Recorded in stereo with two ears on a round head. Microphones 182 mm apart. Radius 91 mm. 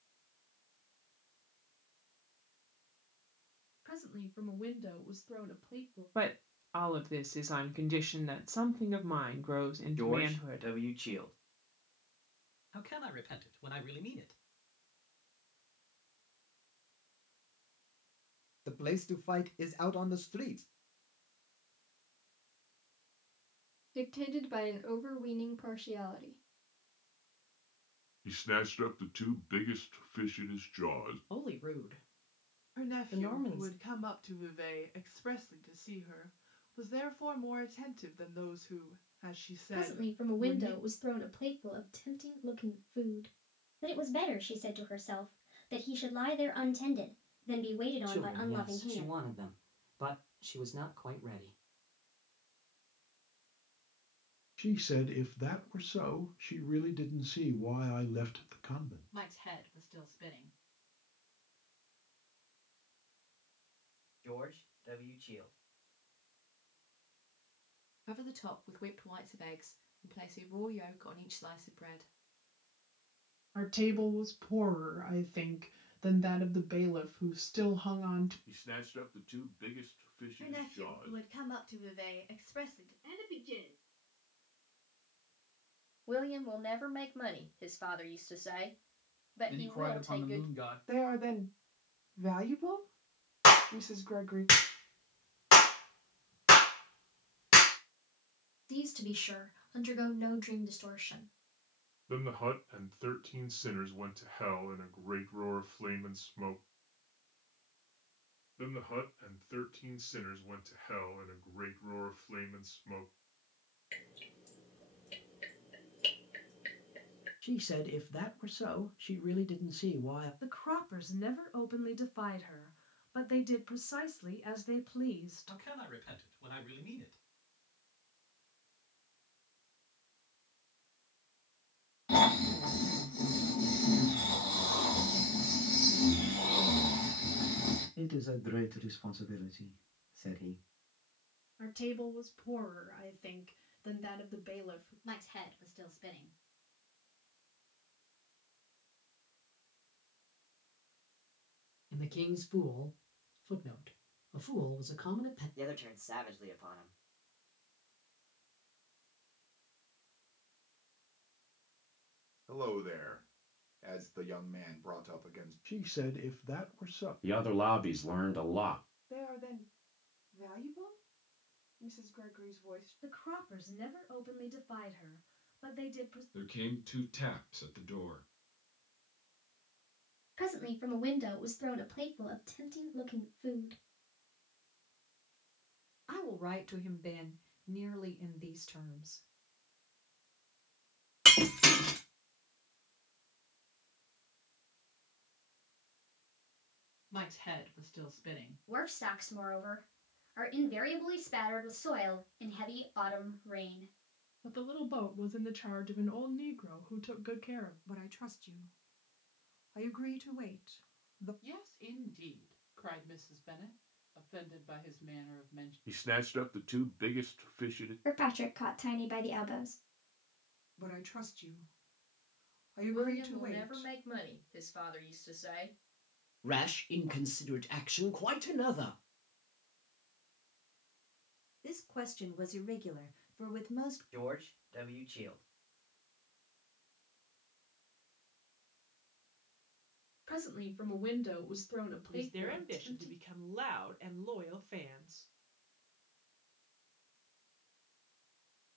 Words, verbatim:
Presently from a window was thrown a plateful. But all of this is on condition that something of mine grows into George manhood. W. Child. How can I repent it when I really mean it? The place to fight is out on the street. Dictated by an overweening partiality. He snatched up the two biggest fish in his jaws. Wholly rude. Her nephew, who had come up to Vevey expressly to see her, was therefore more attentive than those who, as she said... Presently from a window was thrown a plateful of tempting-looking food. But it was better, she said to herself, that he should lie there untended, than be waited on Children, by unloving yes, hands. She wanted them, but she was not quite ready. She said if that were so, she really didn't see why I left the convent. Mike's head was still spinning. George W. Child. Cover the top with whipped whites of eggs and place a raw yolk on each slice of bread. Our table was poorer, I think, than that of the bailiff who still hung on to... He snatched up the two biggest fish in his jaws. Her nephew, who had come up to Vevey expressly to... And it begins. William will never make money, his father used to say. But then he, he cried will upon take the good... moon god. They are then valuable? Missus Gregory. These, to be sure, undergo no dream distortion. Then the hut and thirteen sinners went to hell in a great roar of flame and smoke. Then the hut and thirteen sinners went to hell in a great roar of flame and smoke. She said if that were so, she really didn't see why... The croppers never openly defied her, but they did precisely as they pleased. How can I repent it when I really mean it? It is a great responsibility, said he. Our table was poorer, I think, than that of the bailiff. Mike's head was still spinning. In the King's Fool, footnote, a fool was a common appendage. The other turned savagely upon him. Hello there, as the young man brought up against... She said if that were so... The other lobbies learned a lot. They are then valuable? Missus Gregory's voice... The croppers never openly defied her, but they did... There came two taps at the door. Presently from a window was thrown a plateful of tempting-looking food. I will write to him then, nearly in these terms. Mike's head was still spinning. Wharf stacks, moreover, are invariably spattered with soil in heavy autumn rain. But the little boat was in the charge of an old Negro who took good care of. But I trust you. I agree to wait. The yes, indeed, cried Missus Bennet, offended by his manner of mention. He snatched up the two biggest fish in it. Kirkpatrick caught Tiny by the elbows. But I trust you. I agree William to will wait. Never make money, his father used to say. Rash, inconsiderate action, quite another. This question was irregular, for with most... George W. Child. Presently from a window was thrown a plate. It is their ambition to become loud and loyal fans.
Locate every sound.
3.9 s a woman speaking: 60° left (ahead or behind), 0.8 m; by 6.0 s 20° right (ahead or behind), 0.8 m
6.2 s a woman speaking: 15° right (ahead or behind), 0.6 m
10.0 s a man speaking: centre (ahead or behind), 0.9 m
12.7 s a man speaking: 45° left (ahead or behind), 0.7 m
18.7 s a man speaking: 35° left (ahead or behind), 0.6 m
23.9 s a woman speaking: centre (ahead or behind), 0.7 m
28.2 s a man speaking: 65° left (ahead or behind), 0.6 m
31.3 s a woman speaking: 30° left (ahead or behind), 0.7 m
32.8 s a woman speaking: 55° left (ahead or behind), 0.9 m
39.7 s a woman speaking: 40° left (ahead or behind), 1.8 m
43.8 s a woman speaking: 30° left (ahead or behind), 1.0 m
48.1 s a man speaking: 20° right (ahead or behind), 0.8 m
54.6 s a man speaking: 50° left (ahead or behind), 0.8 m
59.1 s a woman speaking: 55° left (ahead or behind), 1.5 m
64.2 s a man speaking: 45° left (ahead or behind), 1.7 m
68.1 s a woman speaking: 50° left (ahead or behind), 1.0 m
73.5 s a woman speaking: 20° right (ahead or behind), 1.2 m
78.5 s a man speaking: 10° left (ahead or behind), 0.9 m
80.4 s a woman speaking: 45° left (ahead or behind), 1.8 m
83.0 s a woman speaking: 20° right (ahead or behind), 0.8 m
86.1 s a woman speaking: 5° left (ahead or behind), 0.8 m
89.5 s a man speaking: 15° left (ahead or behind), 1.4 m
90.9 s a woman speaking: 5° right (ahead or behind), 0.7 m
93.4 s a clap: 65° left (ahead or behind), 1.2 m
98.7 s a woman speaking: 60° left (ahead or behind), 1.3 m
102.1 s a man speaking: 25° right (ahead or behind), 0.8 m
108.6 s a man speaking: 50° left (ahead or behind), 1.6 m
113.9 s dripping: 35° left (ahead or behind), 1.1 m
117.4 s a man speaking: 65° left (ahead or behind), 0.7 m
120.4 s a woman speaking: 75° left (ahead or behind), 0.8 m
125.5 s a man speaking: 50° left (ahead or behind), 1.8 m
132.1 s snoring: 45° left (ahead or behind), 1.8 m
138.0 s a man speaking: 10° left (ahead or behind), 1.5 m
141.6 s a woman speaking: 45° left (ahead or behind), 1.8 m
145.0 s a woman speaking: 40° left (ahead or behind), 1.8 m
151.9 s a man speaking: 60° left (ahead or behind), 1.2 m
155.6 s a man speaking: 15° right (ahead or behind), 0.9 m
162.5 s a man speaking: 15° right (ahead or behind), 0.8 m
165.7 s a man speaking: 15° left (ahead or behind), 0.5 m
167.2 s a man speaking: centre (ahead or behind), 0.6 m
169.1 s a woman speaking: 10° left (ahead or behind), 1.0 m
173.0 s a woman speaking: 30° left (ahead or behind), 1.6 m
176.3 s a man speaking: 65° left (ahead or behind), 1.3 m
180.4 s a woman speaking: 55° left (ahead or behind), 1.7 m
186.1 s a woman speaking: 5° left (ahead or behind), 1.1 m
191.2 s breaking glass: centre (ahead or behind), 0.7 m
197.1 s a woman speaking: 40° left (ahead or behind), 1.5 m
198.7 s a woman speaking: 55° left (ahead or behind), 1.3 m
204.4 s a woman speaking: 45° left (ahead or behind), 0.7 m
207.9 s a woman speaking: 70° left (ahead or behind), 0.7 m
211.4 s a woman speaking: 45° left (ahead or behind), 1.3 m
215.9 s a man speaking: 15° right (ahead or behind), 0.5 m
218.1 s a woman speaking: 35° left (ahead or behind), 0.9 m
220.8 s a woman speaking: 50° left (ahead or behind), 1.3 m
222.9 s a woman speaking: 50° left (ahead or behind), 1.8 m
226.4 s a man speaking: 35° left (ahead or behind), 0.6 m
231.6 s a woman speaking: 40° left (ahead or behind), 0.8 m
234.1 s a man speaking: 10° right (ahead or behind), 1.3 m
240.3 s a woman speaking: 50° left (ahead or behind), 1.3 m
242.1 s a woman speaking: 35° right (ahead or behind), 0.6 m